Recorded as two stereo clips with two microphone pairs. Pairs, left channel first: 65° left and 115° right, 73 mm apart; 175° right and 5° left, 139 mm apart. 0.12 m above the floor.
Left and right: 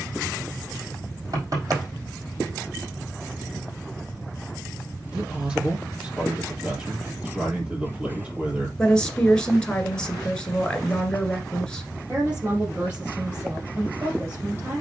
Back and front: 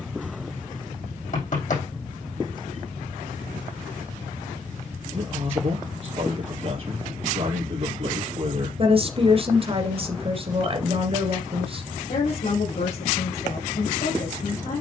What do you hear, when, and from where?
1.3 s knocking: 150° right, 5 m
5.1 s a man speaking: 40° right, 3.5 m
8.8 s a woman speaking: 5° right, 1.9 m
12.1 s a woman speaking: 175° right, 4.5 m